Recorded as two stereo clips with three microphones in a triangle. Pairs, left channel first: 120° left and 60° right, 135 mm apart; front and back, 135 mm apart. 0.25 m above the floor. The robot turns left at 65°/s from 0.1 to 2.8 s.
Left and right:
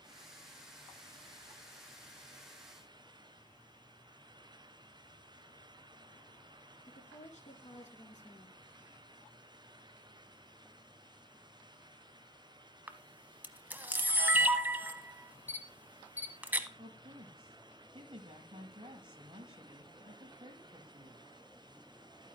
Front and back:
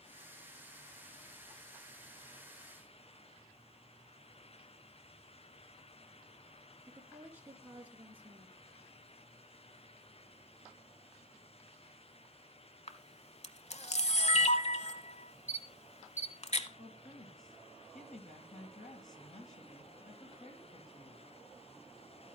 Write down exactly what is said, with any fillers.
You can polish the towels once more. Well, Prince, give me back my dress and I shall be a perfect for you.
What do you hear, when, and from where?
6.9 s a woman speaking: 105° left, 3 m
12.9 s a camera shutter: 15° left, 1.0 m
16.8 s a woman speaking: 10° right, 5 m